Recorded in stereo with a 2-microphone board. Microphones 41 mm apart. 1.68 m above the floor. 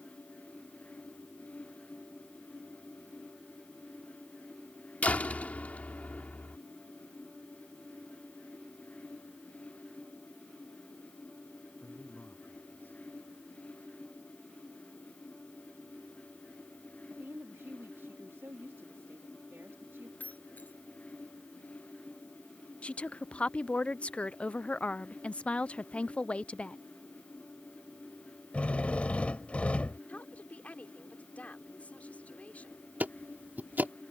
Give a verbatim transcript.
She took her poppy-bordered skirt over her arm and smiled her thankful way to bed. How could it be anything but damp in such a situation?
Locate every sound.
5.0 s a door slam: 35° left (ahead or behind)
11.8 s a man speaking: 50° left (ahead or behind)
17.1 s a woman speaking: 75° right (ahead or behind)
20.2 s breaking glass: 45° left (ahead or behind)
22.8 s a woman speaking: 30° left (ahead or behind)
28.5 s a drill: 30° left (ahead or behind)
30.1 s a woman speaking: 35° left (ahead or behind)
33.0 s ticking: 45° right (ahead or behind)